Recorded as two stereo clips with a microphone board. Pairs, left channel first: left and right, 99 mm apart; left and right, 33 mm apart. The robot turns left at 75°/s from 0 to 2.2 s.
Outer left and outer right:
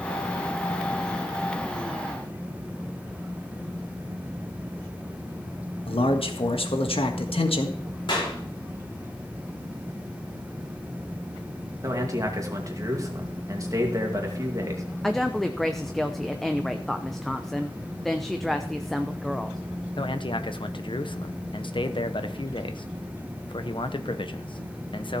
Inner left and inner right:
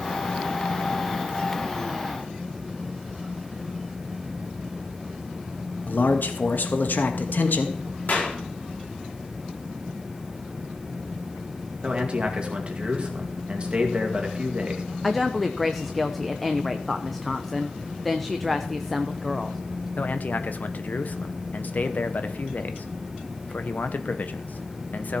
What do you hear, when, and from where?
5.9 s a man speaking: 70° left (ahead or behind), 1.5 m
8.1 s a clap: 50° left (ahead or behind), 3.5 m
11.8 s a man speaking: 35° right (ahead or behind), 2 m
15.0 s a woman speaking: centre (ahead or behind), 0.7 m
20.0 s a man speaking: 55° left (ahead or behind), 1.0 m